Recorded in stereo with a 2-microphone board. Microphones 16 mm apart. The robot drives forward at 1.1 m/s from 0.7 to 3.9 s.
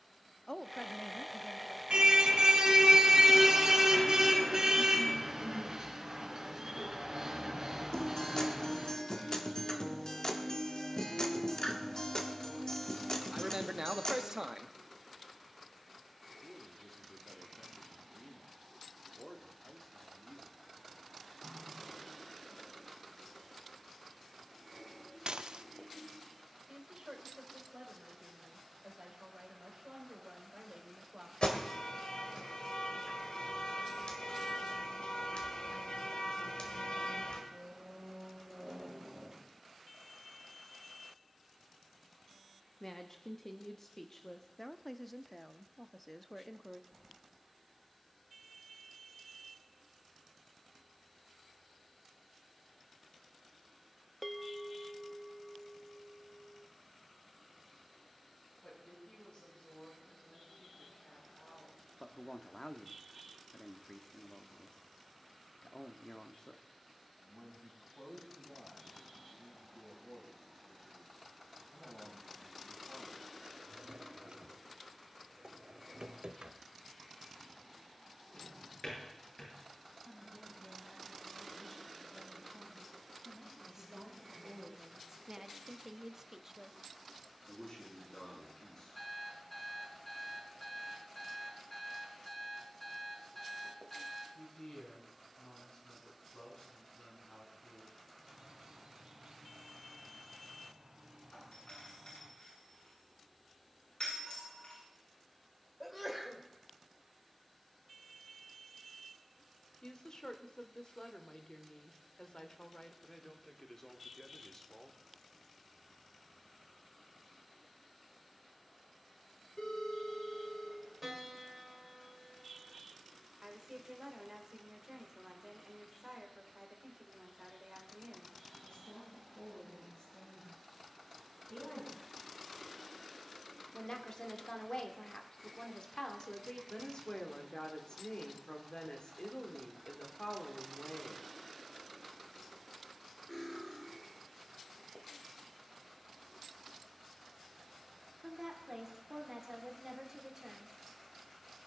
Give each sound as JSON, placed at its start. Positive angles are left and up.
{"t": 0.5, "sound": "a woman speaking", "side_deg": 40, "distance_m": 0.7}
{"t": 1.9, "sound": "a car horn", "side_deg": -80, "distance_m": 2.5}
{"t": 7.9, "sound": "a guitar", "side_deg": 45, "distance_m": 1.5}
{"t": 13.3, "sound": "a man speaking", "side_deg": -35, "distance_m": 0.8}
{"t": 16.4, "sound": "a man speaking", "side_deg": 10, "distance_m": 1.6}
{"t": 21.4, "sound": "a running tap", "side_deg": 80, "distance_m": 8.0}
{"t": 25.3, "sound": "dishes clattering", "side_deg": -65, "distance_m": 0.6}
{"t": 26.7, "sound": "a woman speaking", "side_deg": -55, "distance_m": 4.0}
{"t": 31.4, "sound": "an alarm", "side_deg": 75, "distance_m": 2.0}
{"t": 37.5, "sound": "a squeak", "side_deg": -40, "distance_m": 0.8}
{"t": 42.8, "sound": "a woman speaking", "side_deg": 25, "distance_m": 0.9}
{"t": 44.6, "sound": "a woman speaking", "side_deg": 5, "distance_m": 0.7}
{"t": 46.9, "sound": "keys jangling", "side_deg": 35, "distance_m": 3.5}
{"t": 54.2, "sound": "a bell", "side_deg": 10, "distance_m": 0.5}
{"t": 58.6, "sound": "a woman speaking", "side_deg": 80, "distance_m": 8.5}
{"t": 62.0, "sound": "a man speaking", "side_deg": 40, "distance_m": 1.1}
{"t": 67.2, "sound": "a man speaking", "side_deg": 45, "distance_m": 5.0}
{"t": 73.4, "sound": "a drawer", "side_deg": -70, "distance_m": 0.7}
{"t": 78.3, "sound": "a drawer", "side_deg": 55, "distance_m": 7.0}
{"t": 80.0, "sound": "a woman speaking", "side_deg": 40, "distance_m": 5.0}
{"t": 83.7, "sound": "a woman speaking", "side_deg": -30, "distance_m": 3.5}
{"t": 85.3, "sound": "a woman speaking", "side_deg": -25, "distance_m": 0.8}
{"t": 87.5, "sound": "a man speaking", "side_deg": 55, "distance_m": 8.5}
{"t": 89.0, "sound": "an alarm clock", "side_deg": 20, "distance_m": 3.5}
{"t": 94.3, "sound": "a man speaking", "side_deg": 80, "distance_m": 5.5}
{"t": 98.2, "sound": "a bird", "side_deg": -75, "distance_m": 3.5}
{"t": 101.3, "sound": "a doorbell", "side_deg": 65, "distance_m": 8.0}
{"t": 105.8, "sound": "a sneeze", "side_deg": 0, "distance_m": 2.5}
{"t": 109.8, "sound": "a woman speaking", "side_deg": 50, "distance_m": 1.6}
{"t": 113.0, "sound": "a man speaking", "side_deg": 25, "distance_m": 1.7}
{"t": 119.6, "sound": "a phone ringing", "side_deg": 65, "distance_m": 7.0}
{"t": 121.0, "sound": "a piano", "side_deg": 0, "distance_m": 2.5}
{"t": 123.4, "sound": "a woman speaking", "side_deg": -40, "distance_m": 2.5}
{"t": 128.6, "sound": "a woman speaking", "side_deg": 85, "distance_m": 9.5}
{"t": 133.7, "sound": "a woman speaking", "side_deg": 50, "distance_m": 2.0}
{"t": 136.7, "sound": "a woman speaking", "side_deg": 55, "distance_m": 2.0}
{"t": 143.3, "sound": "cutlery clinking", "side_deg": 15, "distance_m": 5.5}
{"t": 148.2, "sound": "a woman speaking", "side_deg": -25, "distance_m": 2.5}